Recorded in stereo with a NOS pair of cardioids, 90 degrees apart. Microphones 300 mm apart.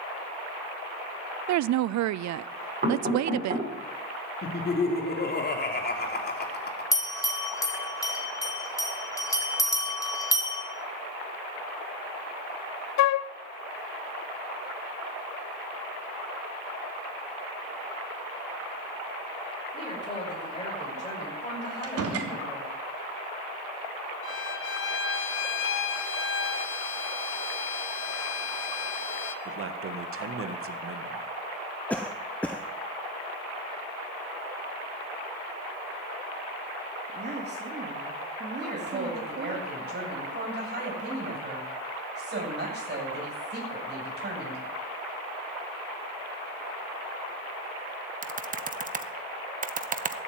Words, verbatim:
There's no hurry yet. Let's wait a bit. We were told that the arrogant German formed a hideout before. It lacked only ten minutes of midnight. Yes, we were told that the arrogant German formed a high opinion of her, so much so that he secretly determined.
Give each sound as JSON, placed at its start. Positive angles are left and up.
{"t": 1.5, "sound": "a woman speaking", "azimuth_deg": -65, "distance_m": 0.6}
{"t": 2.8, "sound": "knocking", "azimuth_deg": -30, "distance_m": 7.5}
{"t": 4.4, "sound": "laughter", "azimuth_deg": 35, "distance_m": 3.5}
{"t": 6.9, "sound": "a bell", "azimuth_deg": 10, "distance_m": 2.5}
{"t": 13.0, "sound": "a flute", "azimuth_deg": 65, "distance_m": 0.6}
{"t": 19.7, "sound": "a woman speaking", "azimuth_deg": 20, "distance_m": 7.5}
{"t": 21.8, "sound": "a door slam", "azimuth_deg": -55, "distance_m": 3.0}
{"t": 24.2, "sound": "a violin", "azimuth_deg": 40, "distance_m": 1.8}
{"t": 29.4, "sound": "a man speaking", "azimuth_deg": -45, "distance_m": 1.7}
{"t": 31.9, "sound": "a cough", "azimuth_deg": 5, "distance_m": 1.0}
{"t": 37.1, "sound": "a woman speaking", "azimuth_deg": -35, "distance_m": 3.5}
{"t": 38.6, "sound": "a woman speaking", "azimuth_deg": -35, "distance_m": 7.5}
{"t": 48.2, "sound": "typing on a keyboard", "azimuth_deg": -25, "distance_m": 1.1}